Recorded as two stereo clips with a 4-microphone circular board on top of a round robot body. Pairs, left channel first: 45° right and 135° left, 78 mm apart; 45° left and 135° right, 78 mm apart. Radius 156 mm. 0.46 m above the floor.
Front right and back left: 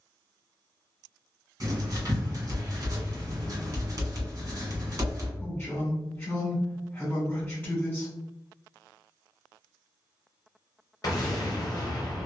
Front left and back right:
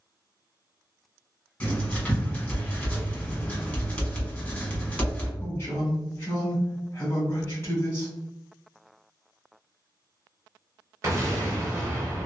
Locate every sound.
1.6 s writing: 110° left, 1.6 m
5.4 s a man speaking: straight ahead, 1.4 m
11.0 s an explosion: 80° right, 1.0 m